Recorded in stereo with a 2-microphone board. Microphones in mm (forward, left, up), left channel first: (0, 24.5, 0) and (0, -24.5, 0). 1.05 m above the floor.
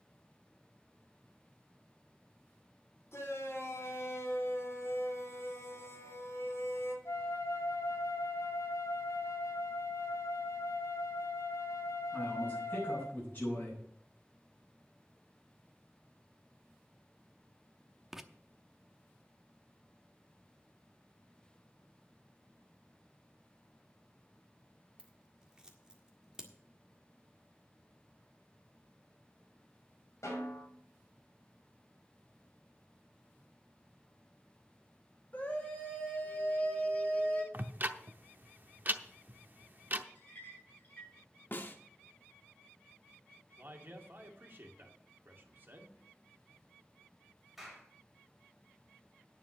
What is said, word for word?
I almost hiccuped with joy. Why, Jeff, I appreciate that, Gresham said.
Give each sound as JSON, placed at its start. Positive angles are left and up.
{"t": 3.1, "sound": "a shout", "side_deg": 65, "distance_m": 3.5}
{"t": 7.0, "sound": "a flute", "side_deg": 80, "distance_m": 2.5}
{"t": 12.1, "sound": "a man speaking", "side_deg": 45, "distance_m": 7.5}
{"t": 18.1, "sound": "writing", "side_deg": -5, "distance_m": 0.7}
{"t": 25.0, "sound": "scissors", "side_deg": -15, "distance_m": 1.6}
{"t": 30.2, "sound": "a snare drum", "side_deg": 80, "distance_m": 6.0}
{"t": 35.3, "sound": "a scream", "side_deg": 35, "distance_m": 2.0}
{"t": 37.5, "sound": "ticking", "side_deg": -40, "distance_m": 0.7}
{"t": 40.1, "sound": "a clink", "side_deg": 35, "distance_m": 5.5}
{"t": 41.5, "sound": "a snare drum", "side_deg": 45, "distance_m": 1.3}
{"t": 43.6, "sound": "a man speaking", "side_deg": -45, "distance_m": 2.5}
{"t": 47.6, "sound": "a clap", "side_deg": -5, "distance_m": 3.5}